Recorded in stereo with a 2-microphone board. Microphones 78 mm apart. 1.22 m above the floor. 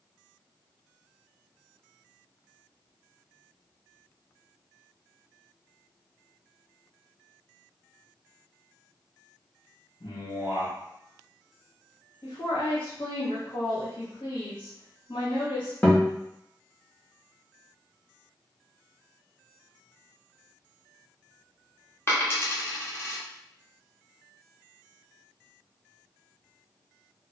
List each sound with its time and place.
10.0 s a man speaking: 65° left (ahead or behind), 1.7 m
12.2 s a woman speaking: 85° left, 1.2 m
15.8 s a guitar: 20° left (ahead or behind), 0.9 m
22.1 s a dropped coin: 30° left (ahead or behind), 0.9 m